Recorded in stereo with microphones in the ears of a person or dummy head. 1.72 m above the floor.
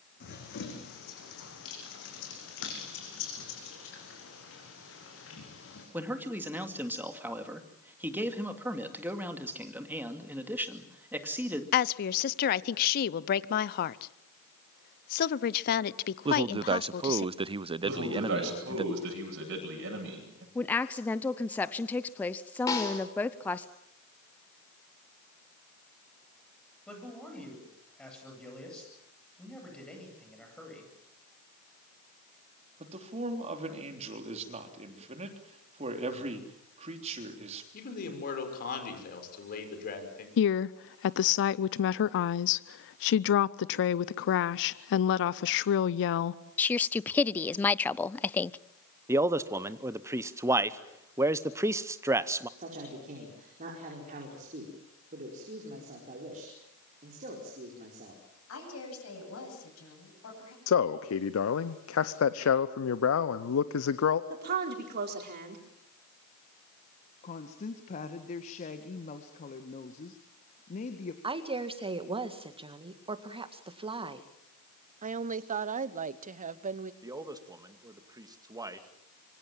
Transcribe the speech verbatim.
When Hercules announced himself, however, he gave him a permit to go round his kingdom and, in addition, exceeded... As for your sister, I think she will break my heart. Silverbridge found it to be quite Little impossible did I suppose that he was a deadly enemy. Did I suppose that he was a deadly enemy. When accidental conception takes place, some women of both classes... But who are you? asked Virgilius. We never did anything in a hurry. But the form of an angel is not infinite, for every creature is... Even the immortal Kanji fails to lay the dread thing. Here, at the sight which met her eyes, she dropped the tray with a crash and let off a shrill yell. Sheer stupidity is my trouble, I think. The oldest woman, or the priest's wife, wears the priest's dress. Such I became, not having power to speak, for to excuse myself I wished, and still excuse myself. I dare say it was, Sir John, or perhaps... So, Katie darling, cast that shadow from your brow and look as a girl... The pond be close at hand. Constance patted their shaggy, mouse-colored noses. Maybe a... I dare say it was, said Johnny, or perhaps the fly. I only thought I'd like to have been with... The oldest woman, or the priest's wife,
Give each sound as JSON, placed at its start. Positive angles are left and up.
{"t": 0.2, "sound": "running footsteps", "side_deg": 60, "distance_m": 5.5}
{"t": 5.9, "sound": "a man speaking", "side_deg": -10, "distance_m": 2.5}
{"t": 11.7, "sound": "a woman speaking", "side_deg": 55, "distance_m": 0.8}
{"t": 16.2, "sound": "a man speaking", "side_deg": -30, "distance_m": 0.5}
{"t": 17.8, "sound": "a man speaking", "side_deg": -65, "distance_m": 9.5}
{"t": 20.6, "sound": "a woman speaking", "side_deg": 10, "distance_m": 0.8}
{"t": 22.7, "sound": "a snare drum", "side_deg": 20, "distance_m": 6.0}
{"t": 26.9, "sound": "a man speaking", "side_deg": 5, "distance_m": 10.0}
{"t": 32.8, "sound": "a man speaking", "side_deg": -35, "distance_m": 3.5}
{"t": 37.7, "sound": "a man speaking", "side_deg": 55, "distance_m": 6.5}
{"t": 40.4, "sound": "a woman speaking", "side_deg": 60, "distance_m": 0.6}
{"t": 46.6, "sound": "a woman speaking", "side_deg": 10, "distance_m": 0.5}
{"t": 49.1, "sound": "a man speaking", "side_deg": -15, "distance_m": 0.9}
{"t": 52.6, "sound": "a man speaking", "side_deg": -45, "distance_m": 5.0}
{"t": 58.5, "sound": "a woman speaking", "side_deg": 80, "distance_m": 9.5}
{"t": 60.7, "sound": "a man speaking", "side_deg": 75, "distance_m": 1.0}
{"t": 64.3, "sound": "a woman speaking", "side_deg": -55, "distance_m": 4.0}
{"t": 67.2, "sound": "a woman speaking", "side_deg": 40, "distance_m": 1.9}
{"t": 71.2, "sound": "a woman speaking", "side_deg": -25, "distance_m": 1.8}
{"t": 75.0, "sound": "a woman speaking", "side_deg": -40, "distance_m": 0.9}
{"t": 77.0, "sound": "a man speaking", "side_deg": -15, "distance_m": 2.0}